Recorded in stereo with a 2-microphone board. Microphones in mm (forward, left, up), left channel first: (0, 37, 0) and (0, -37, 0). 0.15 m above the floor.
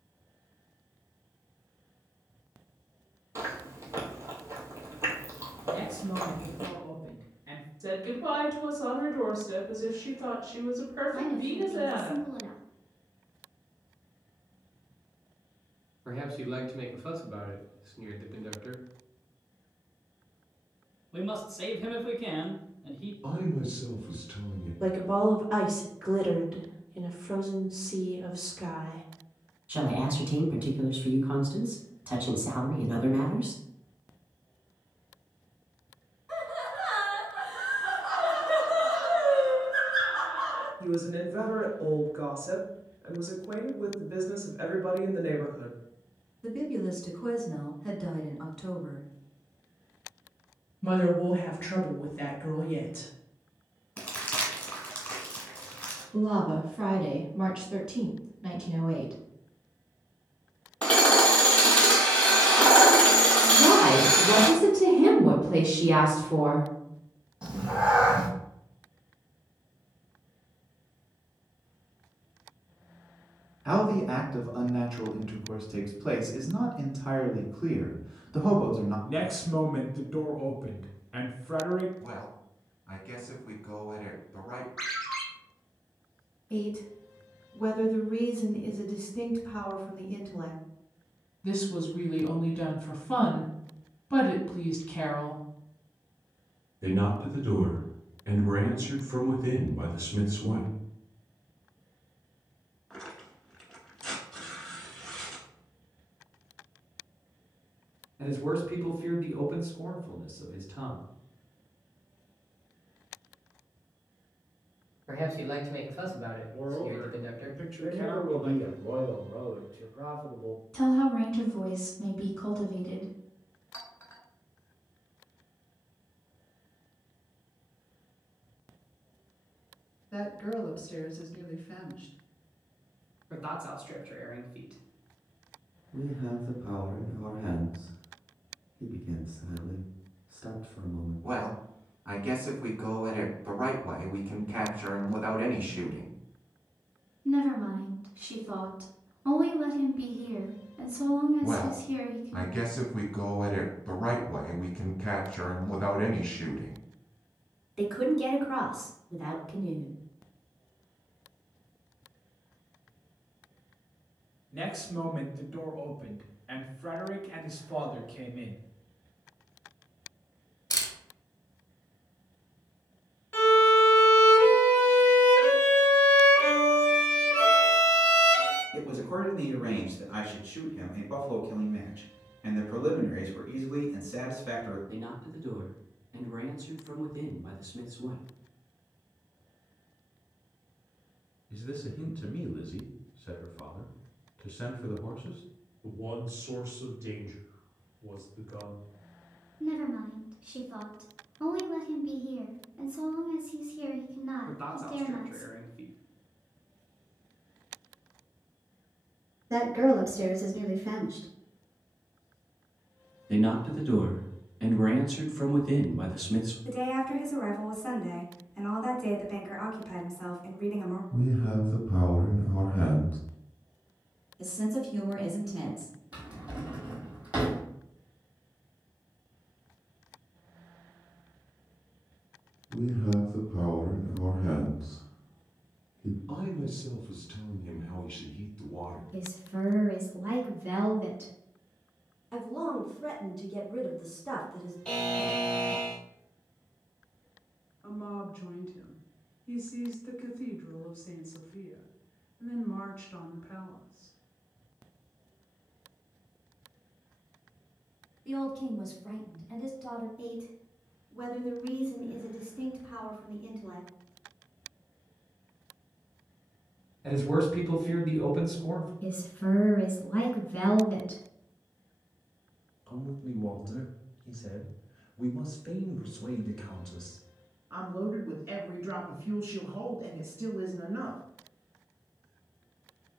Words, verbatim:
Next morning, the door opened and said goodbye to us on her doorstep as if she thought she was a perfect Venus Adam. Perhaps you'd like to make a fuss about it, sneered the conductor. We must save him if we can, and he... I myself was telling you. Like a ball of ice, it glittered in a frozen sea of sky. Shall I ascertain particulars for you, Constance, touching salary and other matters? He was an inveterate old gossip, and was acquainted with the business of everybody in the neighborhood. The Bibulus de Quesnel had died in October. Mother will have trouble with that girl yet. Lava, Friday, March thirteenth, nineteen oh eight. Why? What is it to him what place she asked for? How the act of unnatural intercourse takes place is not entirely clear. The hobos are not... Next moment, the door opened, and Frederick... Well, I guess if we go at it the right... Eight. Whether the reason is a distinct power from the intellect. This was really only done for fun, but it pleased Carol. They knocked at the door, and were answered from within by the smith's wife. And his worst people feared the open scornfulness of his tongue. Perhaps you'd like to make a fuss about it, sneered the conductor. Picture Carol will be a royal road to profitable. Tell how range of voice may be cultivated. That girl upstairs is nearly famished. Her thoughts outstripped her erring feet. We have the power in our hands. He began sadly, stopped for a moment. Well, I guess if we go at it the right way, we can capture him without any shooting. Never mind, she thought. Only let him be here, and so long as well, he's here he can... I guess if we go at it the right way, we can capture him without any shooting. They couldn't get across without canoe. Next moment, the door opened, and Frederick and his father came in. It was accordingly arranged that I should shoot him a buffalo-killing match, and the preliminaries were easily and satisfactorily... They knocked at the door, and were answered from within by the smith's wife. Is this a hint to me, Lizzie? Said her father. To send for the horses? The one source of danger was the gun. Never mind, she thought. Only let him be here, and so long as he's here he cannot. Her thoughts outstripped her erring feet. That girl upstairs is nearly famished. They knocked at the door, and were answered from within by the smith's... The day after his arrival was Sunday, and all that day the banker occupied himself in reading a more... We have the power in our hands. His sense of humor is intense. We have the power in our hands. I myself was telling him how he should heat the water. His fur is like velvet. I've long threatened to get rid of the stuff that is... A mob joined him. He seized the Cathedral of Saint Sophia, and then marched on the palace. The old king was frightened, and his daughter ate. Whether the reason is a distinct power from the intellect. And his worst people feared the open scorn. His fur is like velvet. Come with me, Walter, he said. We must fain persuade the Countess. I'm loaded with every drop of fuel she'll hold, and it still isn't enough.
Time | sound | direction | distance
3.4 | chewing | 40° right (ahead or behind) | 0.9 m
5.7 | a man speaking | 45° right (ahead or behind) | 1.4 m
7.8 | a woman speaking | 55° right (ahead or behind) | 1.9 m
11.1 | a woman speaking | 15° left (ahead or behind) | 1.1 m
16.1 | a man speaking | 5° right (ahead or behind) | 1.2 m
21.1 | a man speaking | 5° right (ahead or behind) | 1.1 m
23.2 | a man speaking | 20° right (ahead or behind) | 1.6 m
24.8 | a woman speaking | 15° right (ahead or behind) | 1.8 m
29.7 | a woman speaking | 20° right (ahead or behind) | 1.3 m
36.3 | laughter | 5° left (ahead or behind) | 1.2 m
40.8 | a woman speaking | 35° right (ahead or behind) | 1.2 m
46.4 | a woman speaking | 5° left (ahead or behind) | 1.1 m
50.8 | a woman speaking | 25° left (ahead or behind) | 2.0 m
54.0 | crumpling | 20° left (ahead or behind) | 1.4 m
56.1 | a woman speaking | 10° right (ahead or behind) | 1.1 m
60.8 | hammering | 20° left (ahead or behind) | 1.0 m
63.5 | a woman speaking | 20° right (ahead or behind) | 1.7 m
67.4 | a cat meowing | 15° right (ahead or behind) | 0.9 m
73.7 | a man speaking | 5° right (ahead or behind) | 1.1 m
79.1 | a man speaking | centre (ahead or behind) | 1.1 m
82.0 | a man speaking | 25° left (ahead or behind) | 1.2 m
84.8 | a ringtone | 5° left (ahead or behind) | 1.5 m
86.5 | a woman speaking | 20° left (ahead or behind) | 1.4 m
91.4 | a woman speaking | 20° left (ahead or behind) | 1.4 m
96.8 | a man speaking | 45° right (ahead or behind) | 2.0 m
102.9 | tearing paper | 10° left (ahead or behind) | 1.0 m
108.2 | a man speaking | 30° right (ahead or behind) | 1.2 m
115.1 | a man speaking | 45° right (ahead or behind) | 2.0 m
116.5 | a man speaking | 5° right (ahead or behind) | 1.3 m
117.8 | a man speaking | 40° right (ahead or behind) | 1.5 m
120.7 | a woman speaking | 10° left (ahead or behind) | 1.7 m
123.7 | a clink | 30° left (ahead or behind) | 0.8 m
130.1 | a woman speaking | 20° left (ahead or behind) | 1.2 m
133.3 | a man speaking | 15° right (ahead or behind) | 1.3 m
135.9 | a man speaking | 20° right (ahead or behind) | 1.2 m
141.2 | a man speaking | 25° right (ahead or behind) | 1.3 m
147.2 | a woman speaking | 20° right (ahead or behind) | 1.5 m
151.4 | a man speaking | 10° left (ahead or behind) | 1.5 m
157.8 | a woman speaking | centre (ahead or behind) | 1.3 m
164.5 | a man speaking | centre (ahead or behind) | 1.6 m
170.7 | a camera shutter | 55° left (ahead or behind) | 0.6 m
173.3 | a violin | 25° left (ahead or behind) | 1.0 m
178.7 | a man speaking | 25° right (ahead or behind) | 1.8 m
184.9 | a man speaking | 50° right (ahead or behind) | 1.6 m
191.5 | a man speaking | 20° left (ahead or behind) | 1.2 m
195.8 | a man speaking | 40° right (ahead or behind) | 2.0 m
199.6 | a woman speaking | 15° right (ahead or behind) | 1.3 m
204.5 | a man speaking | 15° right (ahead or behind) | 1.1 m
209.5 | a woman speaking | 45° right (ahead or behind) | 1.5 m
213.3 | a man speaking | centre (ahead or behind) | 1.5 m
216.7 | a woman speaking | 5° left (ahead or behind) | 1.2 m
221.1 | a man speaking | 25° left (ahead or behind) | 1.1 m
224.4 | a woman speaking | centre (ahead or behind) | 1.8 m
226.1 | a drawer | 15° right (ahead or behind) | 1.5 m
232.7 | a man speaking | centre (ahead or behind) | 1.4 m
236.3 | a man speaking | 15° left (ahead or behind) | 1.7 m
239.1 | a woman speaking | 30° right (ahead or behind) | 1.6 m
242.3 | a woman speaking | centre (ahead or behind) | 1.1 m
244.8 | a buzzer | 15° left (ahead or behind) | 1.1 m
247.8 | a woman speaking | 15° left (ahead or behind) | 1.1 m
258.2 | a woman speaking | 5° left (ahead or behind) | 1.5 m
260.2 | a woman speaking | 15° right (ahead or behind) | 1.3 m
267.0 | a man speaking | 5° left (ahead or behind) | 1.9 m
269.0 | a woman speaking | 20° left (ahead or behind) | 1.5 m
272.9 | a man speaking | 10° left (ahead or behind) | 1.4 m
277.7 | a man speaking | 35° right (ahead or behind) | 1.9 m